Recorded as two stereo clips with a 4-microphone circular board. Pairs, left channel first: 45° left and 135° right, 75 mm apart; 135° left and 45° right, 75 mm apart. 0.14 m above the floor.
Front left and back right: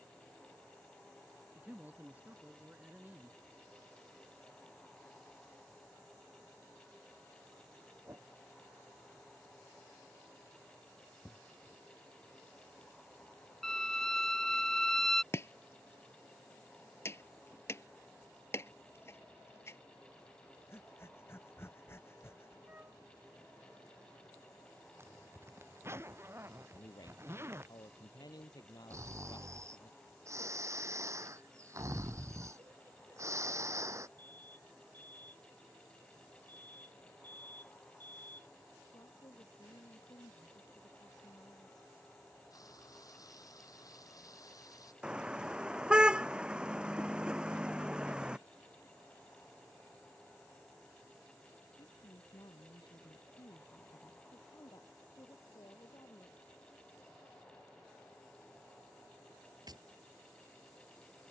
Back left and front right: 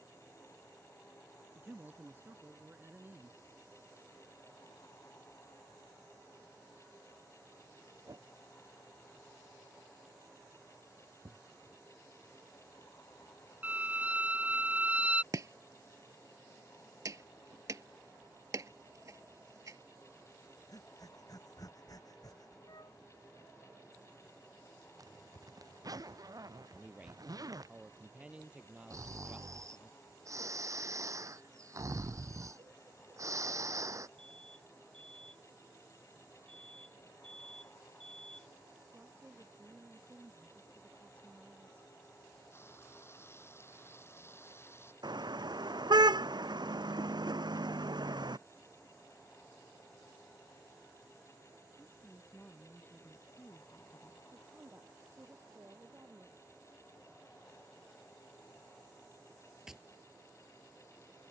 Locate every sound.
1.6 s a man speaking: 85° right
8.1 s a whoosh: 80° right
11.2 s an explosion: 45° right
13.6 s a violin: 30° right
15.3 s chopping: 5° right
20.7 s breathing: 100° left
22.6 s a flute: 160° left
25.0 s a zipper: 80° right
26.7 s a man speaking: 30° left
28.9 s snoring: 90° right
34.2 s an alarm: 145° right
38.9 s a woman speaking: 15° left
42.5 s frying: 80° left
45.0 s a car horn: 60° right
51.8 s a woman speaking: 70° left
54.3 s a woman speaking: 10° left
59.7 s tapping: 125° right